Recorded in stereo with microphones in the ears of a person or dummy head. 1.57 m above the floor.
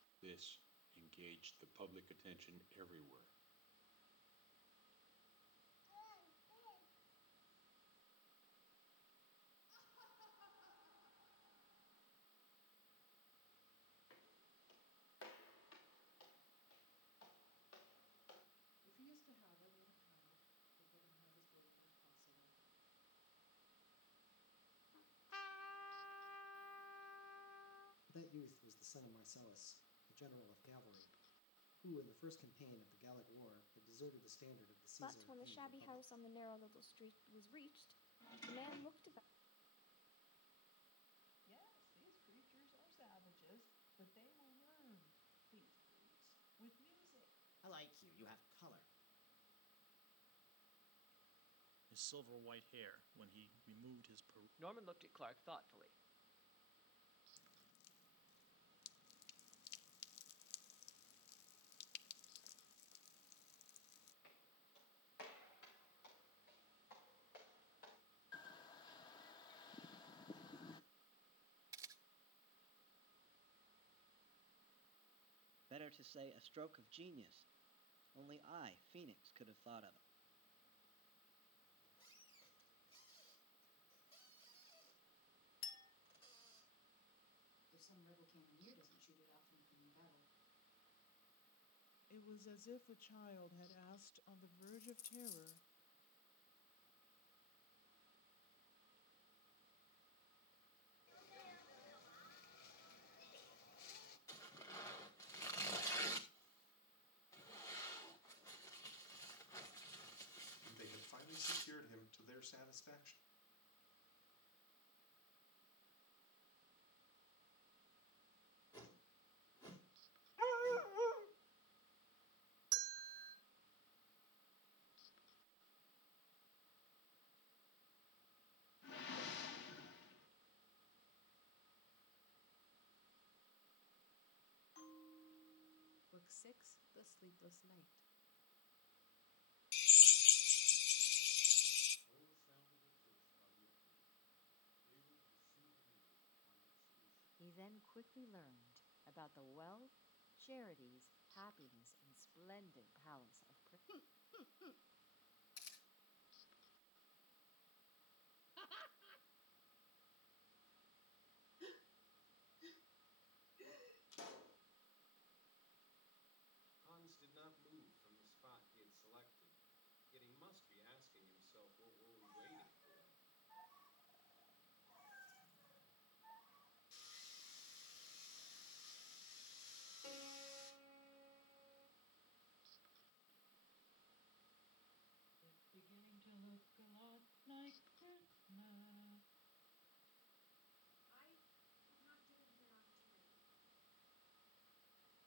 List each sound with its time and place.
0.2 s a man speaking: 35° right (ahead or behind), 1.3 m
5.8 s a child speaking: 20° left (ahead or behind), 6.5 m
9.7 s laughter: 65° left (ahead or behind), 2 m
14.1 s footsteps: 65° left (ahead or behind), 4.5 m; by 18.4 s 75° left (ahead or behind), 7 m
18.8 s a woman speaking: 70° left (ahead or behind), 3 m
24.9 s a trumpet: 80° left, 1.7 m
28.1 s a man speaking: 75° left (ahead or behind), 1.2 m
35.0 s a woman speaking: 20° left (ahead or behind), 0.8 m
38.2 s a drawer: 10° left (ahead or behind), 1.9 m
41.5 s a woman speaking: 25° left (ahead or behind), 1.4 m
47.6 s a man speaking: 70° left (ahead or behind), 1.6 m
51.9 s a man speaking: 70° right (ahead or behind), 0.5 m
54.6 s a man speaking: 5° right (ahead or behind), 0.6 m
57.4 s dripping: 65° left (ahead or behind), 0.8 m
64.2 s footsteps: 65° left (ahead or behind), 6.5 m; by 68.0 s 45° left (ahead or behind), 7 m
68.3 s a bird: 25° left (ahead or behind), 0.8 m
71.7 s a camera shutter: 15° right (ahead or behind), 0.7 m
75.7 s a man speaking: 25° right (ahead or behind), 0.5 m
81.6 s a squeak: 20° left (ahead or behind), 2.5 m
85.6 s a clink: 75° left (ahead or behind), 2.0 m
87.7 s a woman speaking: 85° left, 9.5 m
92.1 s a woman speaking: 40° left (ahead or behind), 0.7 m
94.6 s a dropped coin: 55° left (ahead or behind), 2 m
101.1 s a sneeze: 60° left (ahead or behind), 2.5 m
104.3 s tearing paper: 10° left (ahead or behind), 1.5 m
110.6 s a man speaking: 85° left, 4 m
118.7 s a whoosh: 15° left (ahead or behind), 3 m
120.4 s a dog barking: 10° left (ahead or behind), 2.5 m
122.7 s a bell: 70° right (ahead or behind), 1.5 m
128.8 s a whoosh: 65° left (ahead or behind), 1.8 m
134.8 s a bell: 65° left (ahead or behind), 9.5 m
136.1 s a woman speaking: 50° left (ahead or behind), 0.9 m
139.7 s a drill: 65° left (ahead or behind), 0.8 m
142.1 s a man speaking: 60° left (ahead or behind), 4.5 m
147.4 s a woman speaking: 5° left (ahead or behind), 0.5 m
153.9 s laughter: 20° left (ahead or behind), 0.5 m
155.6 s a camera shutter: 60° left (ahead or behind), 3.5 m
158.6 s laughter: 10° left (ahead or behind), 0.6 m
161.6 s a gasp: 25° left (ahead or behind), 4.5 m
164.1 s a pop: 70° left (ahead or behind), 3 m
166.8 s a man speaking: 15° left (ahead or behind), 3.5 m
172.2 s a squeak: 55° left (ahead or behind), 8.5 m
176.9 s sawing: 85° left, 10 m
180.0 s a piano: 75° left (ahead or behind), 3 m
185.4 s singing: 35° left (ahead or behind), 2.5 m
191.1 s a woman speaking: 80° left, 7 m